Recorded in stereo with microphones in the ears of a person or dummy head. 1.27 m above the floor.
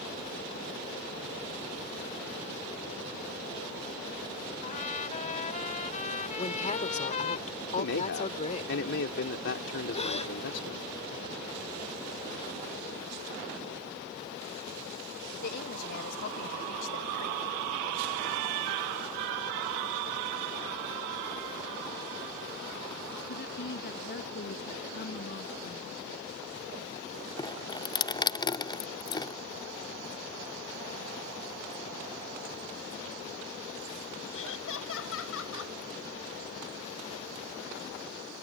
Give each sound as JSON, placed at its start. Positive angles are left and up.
{"t": 4.6, "sound": "a trumpet", "side_deg": 55}
{"t": 6.4, "sound": "a woman speaking", "side_deg": 50}
{"t": 7.8, "sound": "a man speaking", "side_deg": 75}
{"t": 9.9, "sound": "a gasp", "side_deg": 20}
{"t": 15.4, "sound": "a woman speaking", "side_deg": 50}
{"t": 23.2, "sound": "a woman speaking", "side_deg": 70}
{"t": 27.4, "sound": "dripping", "side_deg": 30}
{"t": 34.3, "sound": "laughter", "side_deg": 85}